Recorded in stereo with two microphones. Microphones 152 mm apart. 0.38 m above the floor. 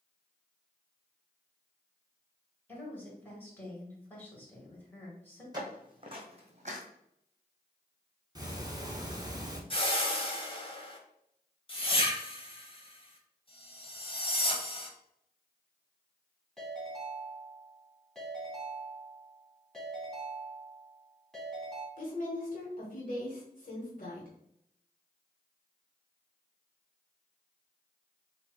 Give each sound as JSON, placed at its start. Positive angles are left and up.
{"t": 2.7, "sound": "a woman speaking", "side_deg": 10, "distance_m": 2.0}
{"t": 5.5, "sound": "footsteps", "side_deg": -25, "distance_m": 1.5}
{"t": 8.3, "sound": "ticking", "side_deg": -25, "distance_m": 0.9}
{"t": 9.7, "sound": "a whoosh", "side_deg": 35, "distance_m": 0.9}
{"t": 16.6, "sound": "a ringtone", "side_deg": 0, "distance_m": 2.5}
{"t": 22.0, "sound": "a woman speaking", "side_deg": 55, "distance_m": 1.4}